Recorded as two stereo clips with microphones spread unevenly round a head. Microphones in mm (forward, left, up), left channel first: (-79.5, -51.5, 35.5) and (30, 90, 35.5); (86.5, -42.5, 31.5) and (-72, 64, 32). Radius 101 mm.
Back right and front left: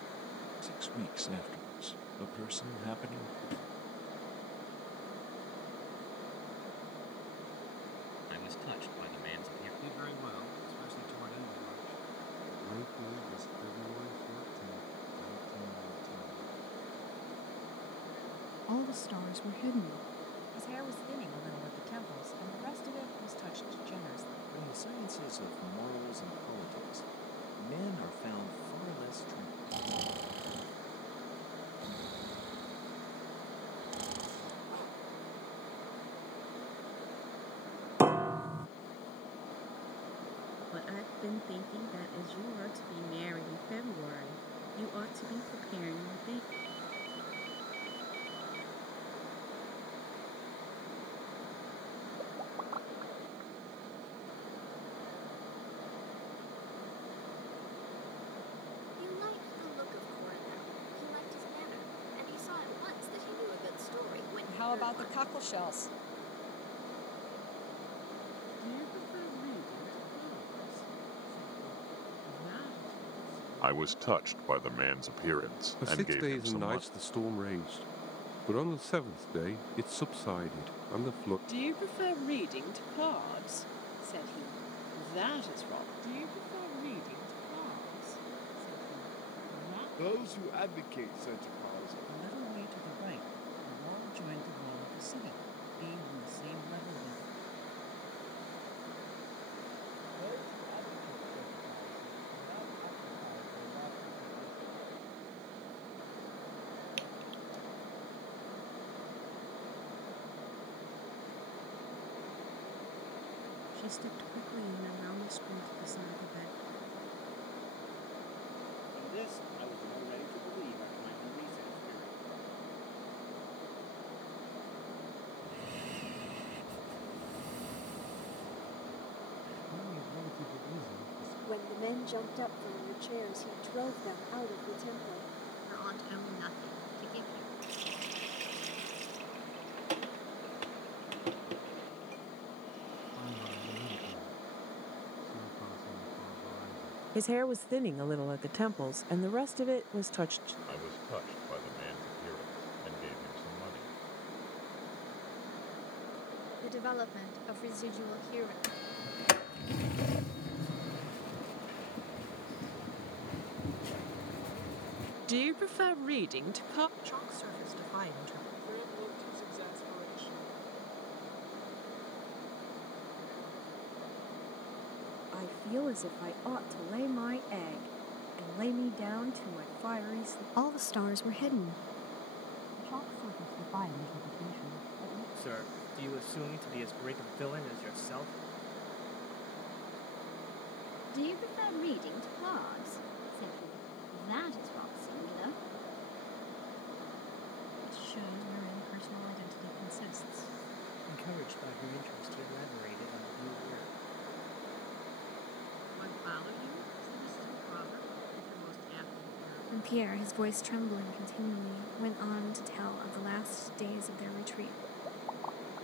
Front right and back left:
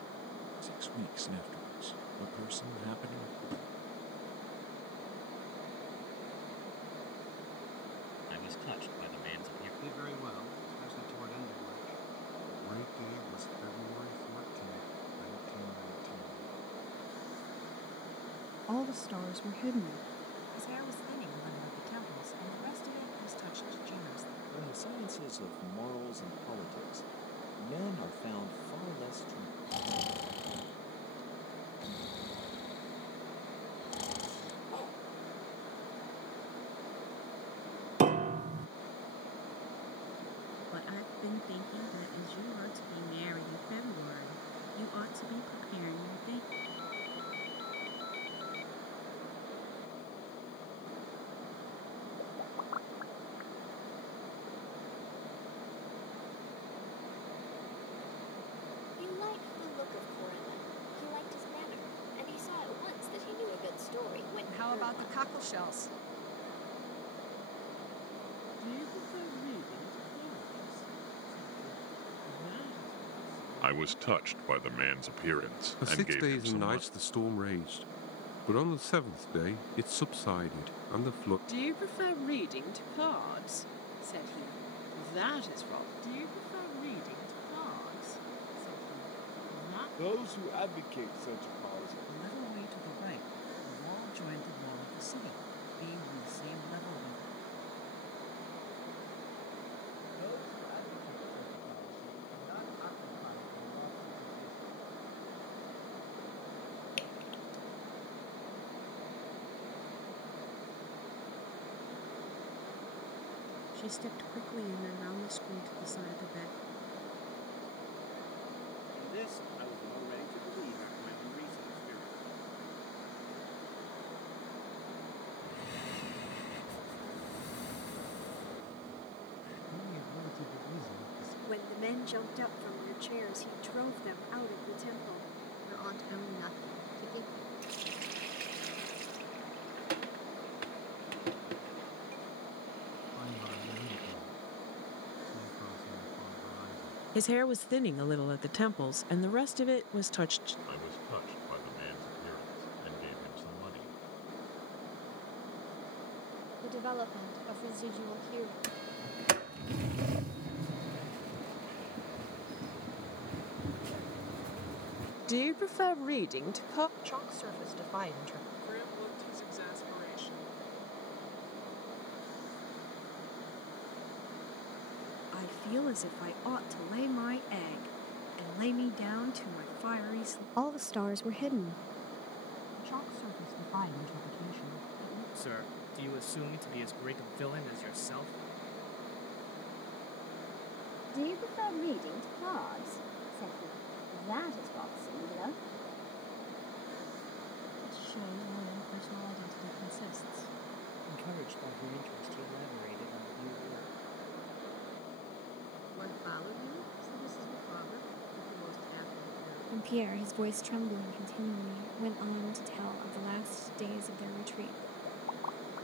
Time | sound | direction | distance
0.6 | a man speaking | 140° left | ?
3.4 | a drawer | 140° right | ?
8.3 | a man speaking | 85° right | ?
9.8 | a man speaking | 130° right | ?
12.5 | a man speaking | 20° right | ?
18.7 | a woman speaking | 130° right | ?
20.5 | a woman speaking | 40° right | ?
24.5 | a man speaking | 95° right | ?
29.7 | snoring | 5° left | ?
34.7 | a dog barking | 30° left | ?
38.0 | a piano | 120° left | ?
40.7 | a woman speaking | 40° right | ?
46.5 | a ringtone | straight ahead | ?
52.2 | a pop | 10° right | ?
59.0 | a woman speaking | 20° left | ?
64.5 | a woman speaking | 175° left | ?
68.6 | a woman speaking | 90° right | ?
73.6 | a man speaking | 120° left | ?
75.8 | a man speaking | 40° right | ?
81.5 | a woman speaking | 70° right | ?
86.0 | a woman speaking | 10° right | ?
90.0 | a man speaking | 90° right | ?
92.1 | a woman speaking | straight ahead | ?
100.2 | a man speaking | 5° right | ?
107.0 | dripping | 10° left | ?
113.7 | a woman speaking | 55° left | ?
119.0 | a man speaking | 75° right | ?
125.4 | breathing | straight ahead | ?
129.7 | a man speaking | 10° right | ?
131.5 | a woman speaking | 60° right | ?
135.7 | a woman speaking | 110° right | ?
137.6 | a running tap | 105° left | ?
143.2 | a man speaking | 55° right | ?
147.2 | a woman speaking | 25° right | ?
150.7 | a man speaking | 40° right | ?
156.6 | a woman speaking | 150° right | ?
158.6 | a sliding door | 165° right | ?
165.3 | a woman speaking | 40° left | ?
167.0 | a woman speaking | 60° left | ?
168.6 | a woman speaking | 15° right | ?
175.3 | a woman speaking | 25° right | ?
180.6 | a woman speaking | 125° right | ?
182.8 | a woman speaking | 30° right | ?
185.3 | a man speaking | 45° right | ?
191.1 | a woman speaking | 110° right | ?
197.8 | a woman speaking | 105° right | ?
201.1 | a man speaking | 165° right | ?
205.9 | a woman speaking | 40° left | ?
209.7 | a woman speaking | 155° right | ?
214.8 | a pop | 50° right | ?